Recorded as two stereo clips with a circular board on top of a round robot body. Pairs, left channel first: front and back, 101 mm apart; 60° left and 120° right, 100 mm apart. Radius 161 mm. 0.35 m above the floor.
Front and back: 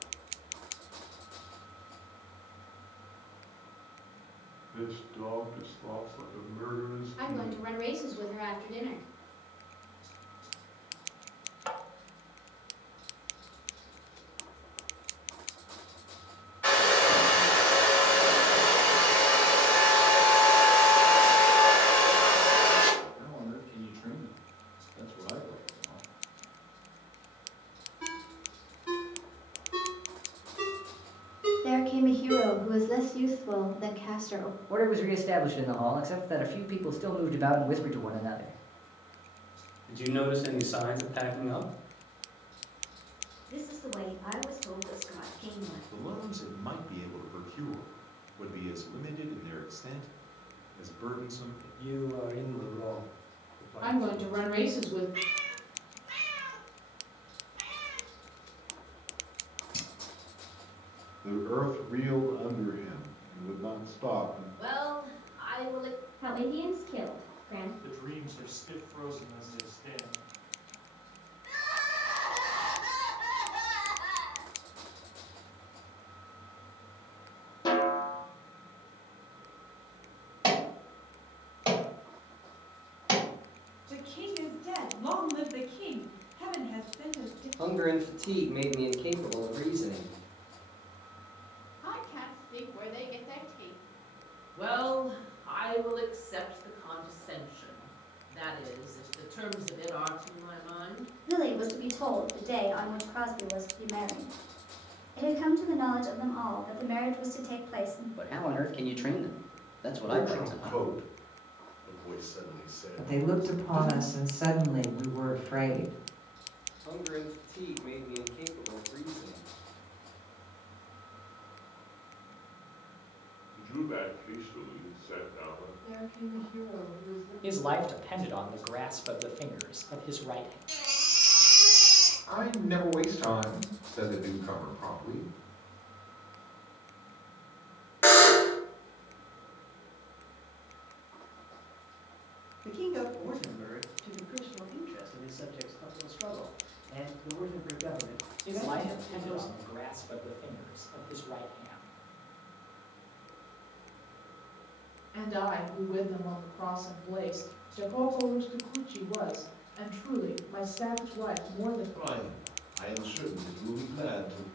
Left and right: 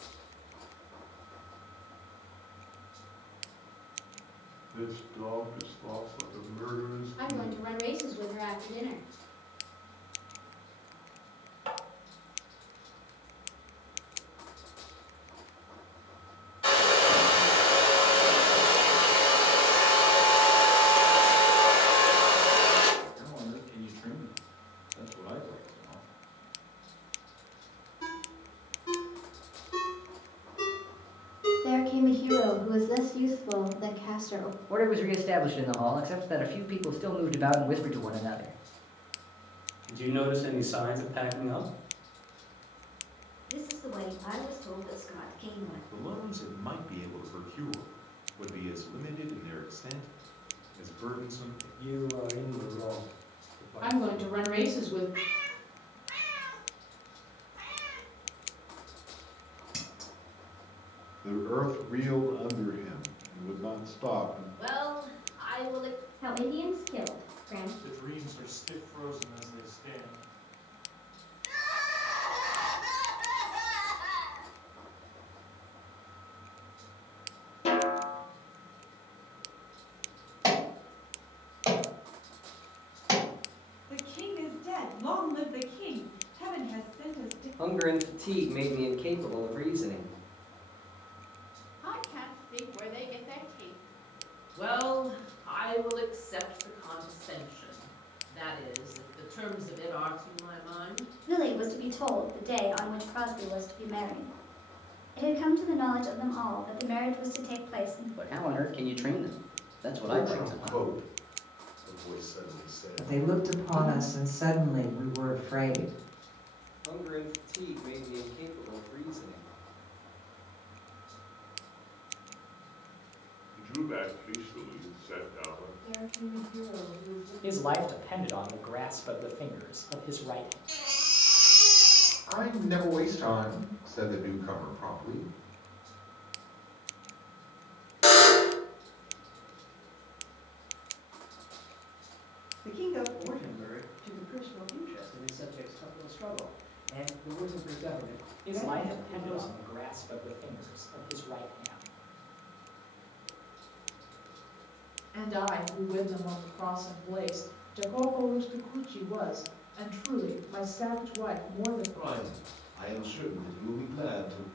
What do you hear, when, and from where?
4.7 s a man speaking: 110° right, 1.3 m; by 8.2 s 115° left, 2 m
7.2 s a woman speaking: 95° left, 1.9 m
11.7 s tapping: 105° right, 0.5 m
16.6 s a hair dryer: 70° left, 1.2 m
23.0 s a man speaking: 170° left, 1.7 m
28.0 s a ringtone: 105° left, 1.4 m
31.6 s a woman speaking: 75° left, 1.0 m
34.7 s a man speaking: 175° right, 0.8 m
39.9 s a man speaking: 65° right, 1.1 m
43.5 s a woman speaking: 120° left, 1.0 m
45.9 s a man speaking: 165° right, 0.9 m
51.8 s a man speaking: 40° left, 0.9 m
53.8 s a woman speaking: 160° left, 1.3 m
55.1 s a cat meowing: 170° left, 0.6 m
59.7 s scissors: 35° right, 1.0 m
61.2 s a man speaking: 140° left, 1.0 m
64.6 s a woman speaking: 165° left, 1.8 m
66.2 s a woman speaking: straight behind, 1.2 m
67.8 s a man speaking: 165° right, 1.7 m
71.4 s crying: 155° left, 1.6 m
77.7 s a snare drum: 50° left, 0.5 m
80.4 s an alarm: 160° right, 1.6 m
83.9 s a woman speaking: 110° left, 1.4 m
87.6 s a man speaking: 170° left, 1.1 m
91.8 s a woman speaking: straight ahead, 0.9 m
94.6 s a woman speaking: 130° left, 1.2 m
101.3 s a woman speaking: 130° left, 1.8 m
108.2 s a man speaking: 65° right, 0.9 m
110.1 s a man speaking: 70° left, 1.1 m
113.0 s a woman speaking: 115° right, 1.6 m
116.8 s a man speaking: 55° left, 0.9 m
123.5 s a man speaking: 40° right, 1.2 m
125.8 s a woman speaking: 125° left, 1.9 m
127.4 s a man speaking: 105° left, 0.9 m
130.7 s a baby crying: 140° right, 1.0 m
132.3 s a man speaking: 55° left, 1.6 m
138.0 s a buzzer: 70° left, 0.6 m
142.7 s a man speaking: 110° left, 1.0 m
148.4 s a man speaking: 60° right, 1.3 m
155.1 s a woman speaking: 20° right, 1.3 m
161.9 s a man speaking: 80° left, 1.9 m